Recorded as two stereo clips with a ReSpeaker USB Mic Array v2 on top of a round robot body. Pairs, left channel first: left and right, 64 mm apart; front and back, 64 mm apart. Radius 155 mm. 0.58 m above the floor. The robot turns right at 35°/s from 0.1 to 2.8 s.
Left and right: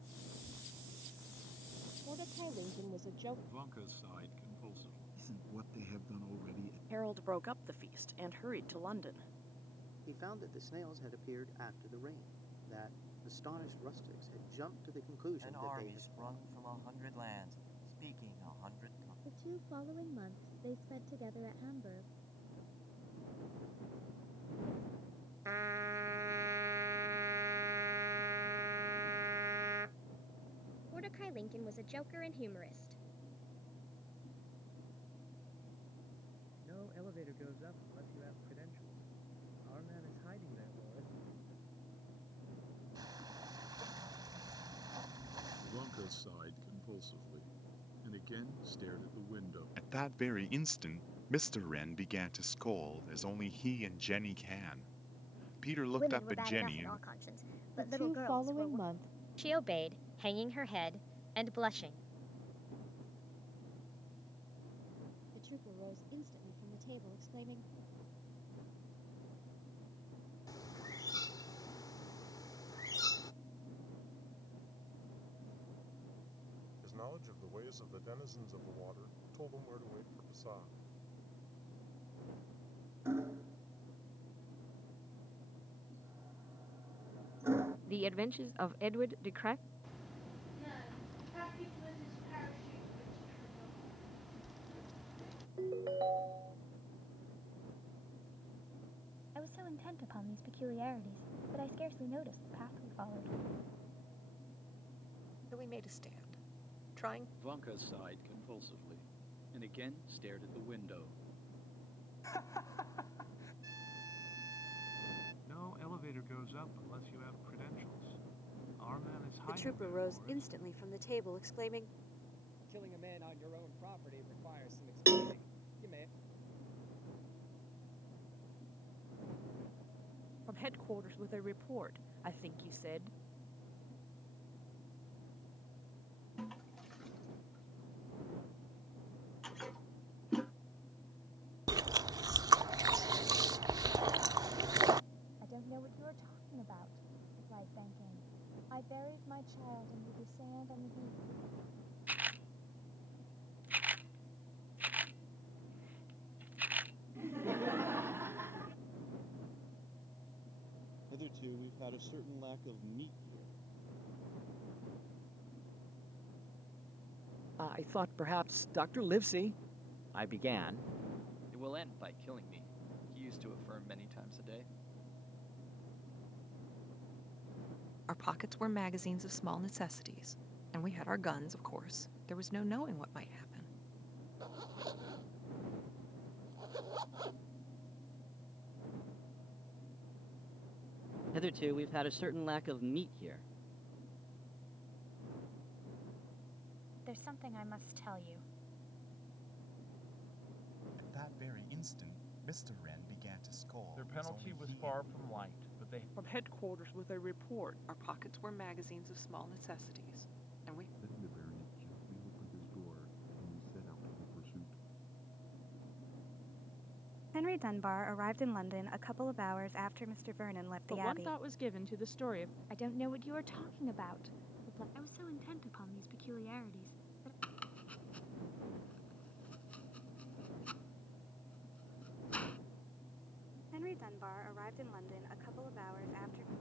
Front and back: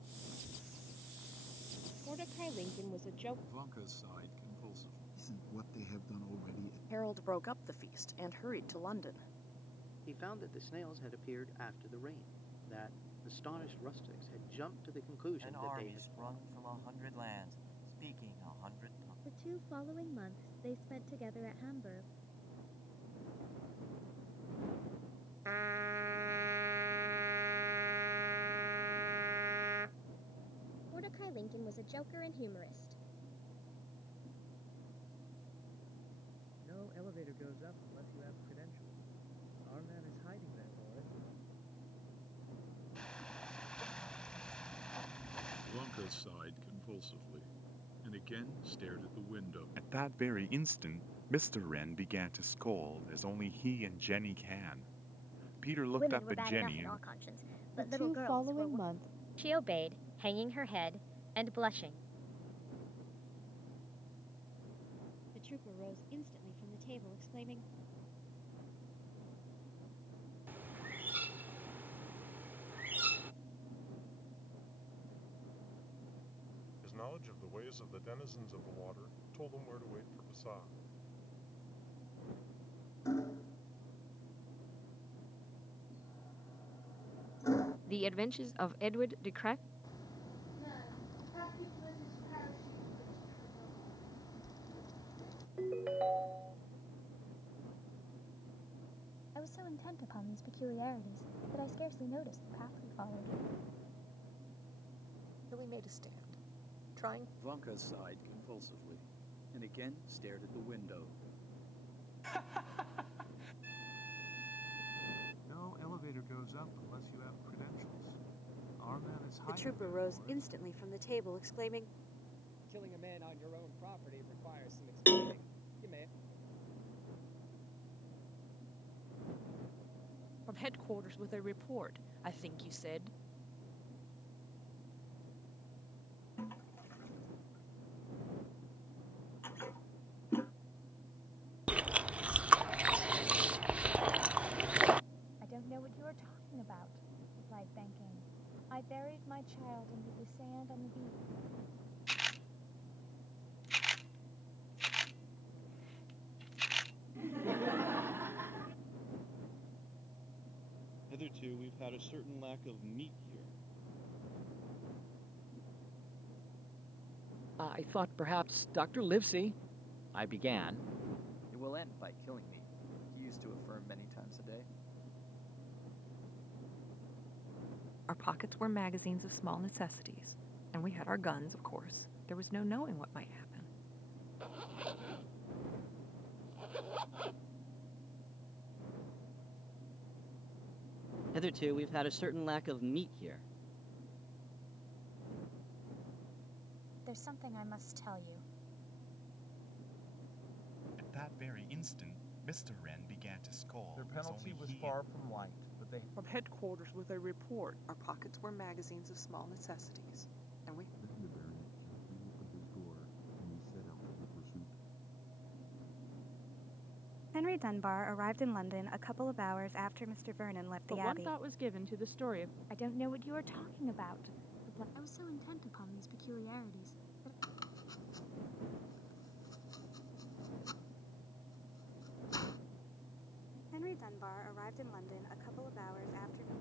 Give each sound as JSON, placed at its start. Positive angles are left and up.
{"t": 0.2, "sound": "a child speaking", "azimuth_deg": -120}
{"t": 2.1, "sound": "a woman speaking", "azimuth_deg": -100}
{"t": 3.5, "sound": "a man speaking", "azimuth_deg": -150}
{"t": 5.2, "sound": "a man speaking", "azimuth_deg": -40}
{"t": 6.9, "sound": "a woman speaking", "azimuth_deg": -35}
{"t": 10.1, "sound": "a man speaking", "azimuth_deg": -65}
{"t": 15.4, "sound": "a man speaking", "azimuth_deg": -135}
{"t": 19.2, "sound": "a woman speaking", "azimuth_deg": -100}
{"t": 25.4, "sound": "a trumpet", "azimuth_deg": -135}
{"t": 30.9, "sound": "a woman speaking", "azimuth_deg": 10}
{"t": 36.6, "sound": "a man speaking", "azimuth_deg": -140}
{"t": 43.0, "sound": "breathing", "azimuth_deg": -75}
{"t": 45.7, "sound": "a man speaking", "azimuth_deg": -105}
{"t": 49.8, "sound": "a man speaking", "azimuth_deg": 165}
{"t": 56.0, "sound": "a woman speaking", "azimuth_deg": 50}
{"t": 57.8, "sound": "a woman speaking", "azimuth_deg": -140}
{"t": 59.4, "sound": "a woman speaking", "azimuth_deg": -160}
{"t": 65.3, "sound": "a woman speaking", "azimuth_deg": -75}
{"t": 70.5, "sound": "a bird", "azimuth_deg": 120}
{"t": 76.8, "sound": "a man speaking", "azimuth_deg": -75}
{"t": 83.0, "sound": "hammering", "azimuth_deg": -40}
{"t": 87.9, "sound": "a woman speaking", "azimuth_deg": -65}
{"t": 89.8, "sound": "a child speaking", "azimuth_deg": 0}
{"t": 95.6, "sound": "a ringtone", "azimuth_deg": -105}
{"t": 99.3, "sound": "a woman speaking", "azimuth_deg": -25}
{"t": 105.5, "sound": "a woman speaking", "azimuth_deg": 180}
{"t": 107.4, "sound": "a man speaking", "azimuth_deg": -150}
{"t": 112.2, "sound": "laughter", "azimuth_deg": 90}
{"t": 113.6, "sound": "a violin", "azimuth_deg": -120}
{"t": 115.4, "sound": "a man speaking", "azimuth_deg": 25}
{"t": 119.5, "sound": "a woman speaking", "azimuth_deg": 45}
{"t": 122.7, "sound": "a man speaking", "azimuth_deg": -135}
{"t": 125.1, "sound": "a cowbell", "azimuth_deg": -50}
{"t": 130.5, "sound": "a woman speaking", "azimuth_deg": -95}
{"t": 136.4, "sound": "a toilet flushing", "azimuth_deg": 10}
{"t": 141.7, "sound": "chewing", "azimuth_deg": -110}
{"t": 145.4, "sound": "a woman speaking", "azimuth_deg": -105}
{"t": 152.1, "sound": "a camera shutter", "azimuth_deg": -90}
{"t": 157.2, "sound": "laughter", "azimuth_deg": -135}
{"t": 161.1, "sound": "a man speaking", "azimuth_deg": -105}
{"t": 167.6, "sound": "a man speaking", "azimuth_deg": -130}
{"t": 171.5, "sound": "a man speaking", "azimuth_deg": -20}
{"t": 178.1, "sound": "a woman speaking", "azimuth_deg": 15}
{"t": 184.4, "sound": "a zipper", "azimuth_deg": -110}
{"t": 191.3, "sound": "a man speaking", "azimuth_deg": -125}
{"t": 197.1, "sound": "a woman speaking", "azimuth_deg": -155}
{"t": 201.0, "sound": "a man speaking", "azimuth_deg": -100}
{"t": 204.0, "sound": "a woman speaking", "azimuth_deg": 25}
{"t": 206.2, "sound": "a woman speaking", "azimuth_deg": 145}
{"t": 207.9, "sound": "a woman speaking", "azimuth_deg": 20}
{"t": 211.0, "sound": "a man speaking", "azimuth_deg": 20}
{"t": 217.3, "sound": "a woman speaking", "azimuth_deg": -135}
{"t": 220.9, "sound": "a woman speaking", "azimuth_deg": 150}
{"t": 222.7, "sound": "a woman speaking", "azimuth_deg": 35}
{"t": 224.9, "sound": "a woman speaking", "azimuth_deg": 25}
{"t": 227.4, "sound": "chopping", "azimuth_deg": 20}
{"t": 233.7, "sound": "a woman speaking", "azimuth_deg": -35}